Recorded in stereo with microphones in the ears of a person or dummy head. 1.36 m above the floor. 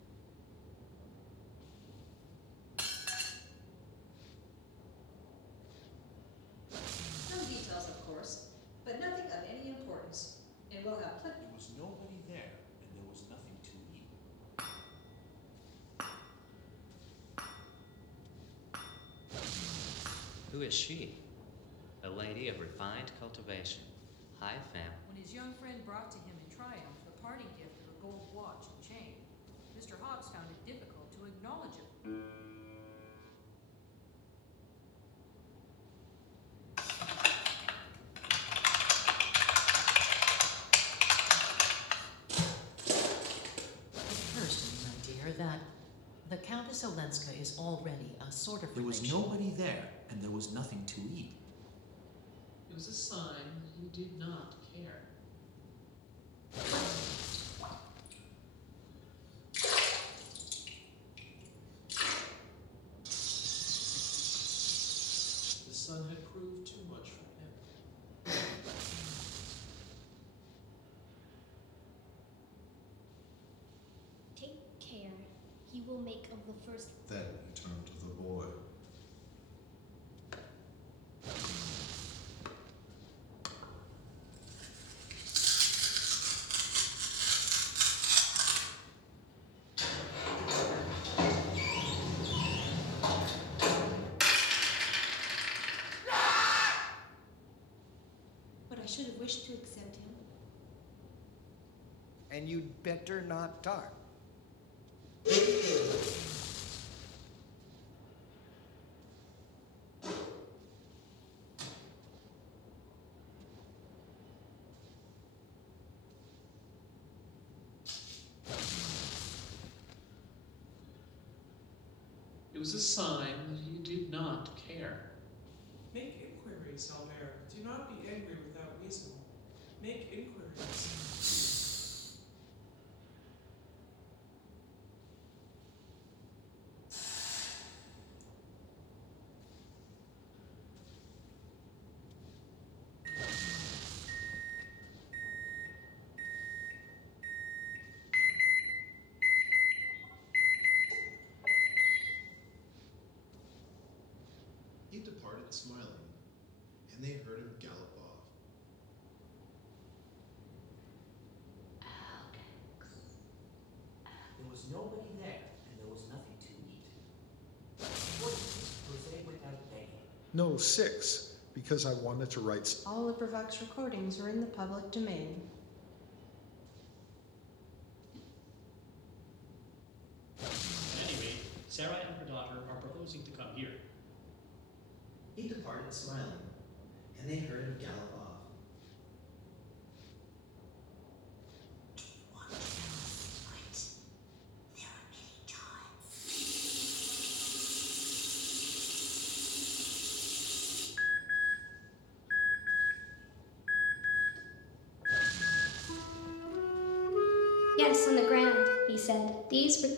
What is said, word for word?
Some details, of course, but nothing of any importance. And we'll have plenty. There was nobody there, and there was nothing to eat. Who is she? A lady of refined cultivation. High family. When his young friend brought to him in triumph the parting gift of a gold watch and chain, Mister Hobbs found it difficult to acknowledge it. That the Countess Olenska is already a sort of relation. There was nobody there, and there was nothing to eat. It was a sign that you did not care. The sun had proved too much for him. Take care. He will make of the first. Then he turned to the boy. But I should have wished to accept him. And you'd better not talk. It was a sign that he did not care. Make inquiries, Albert. Do not be angry without reason. Make inquiries. He departed smiling, and they heard him gallop off. Alex. There was nobody there, and there was nothing to eat. Jose went out begging. No, six, because I wanted to write. All of LibriVox recordings are in the public domain. At any rate, Sarah and her daughter are proposing to come here. He departed smiling, and they heard him gallop off. One secret. There are many times. Yes, on the ground, he said. These were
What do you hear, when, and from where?
2.8 s dishes clattering: 5° right (ahead or behind), 0.7 m
7.3 s a woman speaking: 75° left (ahead or behind), 3 m
11.4 s a man speaking: 35° left (ahead or behind), 1.2 m
14.6 s a chime: 10° right (ahead or behind), 0.8 m
20.5 s a man speaking: 40° left (ahead or behind), 0.9 m
25.1 s a woman speaking: 50° left (ahead or behind), 1.2 m
32.0 s a piano: 45° left (ahead or behind), 1.2 m
36.8 s typing on a keyboard: 40° left (ahead or behind), 0.7 m
42.3 s footsteps: 35° right (ahead or behind), 2 m; by 43.7 s 40° right (ahead or behind), 1.7 m
44.1 s a woman speaking: 35° left (ahead or behind), 1.0 m
48.8 s a man speaking: 75° right (ahead or behind), 0.9 m
52.7 s a woman speaking: 30° left (ahead or behind), 4 m
56.6 s a splash: 80° left, 3 m
63.0 s a bird: 65° right (ahead or behind), 0.6 m
65.7 s a woman speaking: 40° left (ahead or behind), 3 m
68.2 s breathing: 15° left (ahead or behind), 0.6 m
74.4 s a woman speaking: 40° right (ahead or behind), 1.2 m
77.0 s a man speaking: 60° left (ahead or behind), 1.9 m
80.3 s chopping: 80° left, 1.0 m
83.6 s tearing paper: 45° right (ahead or behind), 1.3 m
89.8 s a sliding door: 30° left (ahead or behind), 2.5 m
94.2 s a rattle: centre (ahead or behind), 2.5 m
96.0 s a scream: 5° left (ahead or behind), 1.4 m
98.7 s a woman speaking: 60° left (ahead or behind), 2.0 m
102.3 s a man speaking: 50° left (ahead or behind), 0.6 m
105.2 s a blender: 60° left (ahead or behind), 1.9 m
110.0 s a whoosh: 5° left (ahead or behind), 1.8 m
111.6 s a microwave: 70° right (ahead or behind), 1.4 m
117.8 s crumpling: 15° left (ahead or behind), 4.5 m
122.5 s a woman speaking: 5° right (ahead or behind), 2.5 m
125.9 s a woman speaking: 70° left (ahead or behind), 4 m
131.1 s laughter: 20° right (ahead or behind), 3 m
136.9 s a hiss: 10° left (ahead or behind), 0.7 m
143.1 s a microwave: 70° right (ahead or behind), 1.3 m
148.1 s an alarm: 5° left (ahead or behind), 1.6 m
154.9 s a man speaking: 45° right (ahead or behind), 1.5 m
161.8 s whispering: 20° left (ahead or behind), 1.9 m
164.4 s a man speaking: 10° right (ahead or behind), 3.5 m
170.3 s a man speaking: 45° left (ahead or behind), 0.5 m
172.8 s a woman speaking: 20° left (ahead or behind), 1.2 m
178.1 s a whoosh: 5° right (ahead or behind), 2 m
180.9 s a man speaking: 45° right (ahead or behind), 1.9 m
185.4 s a man speaking: 5° left (ahead or behind), 3 m
192.0 s whispering: 5° left (ahead or behind), 2.5 m
196.0 s a running tap: centre (ahead or behind), 0.9 m
201.0 s an alarm: 5° left (ahead or behind), 0.6 m
205.9 s a flute: 45° left (ahead or behind), 1.0 m
207.8 s a woman speaking: 55° left (ahead or behind), 1.4 m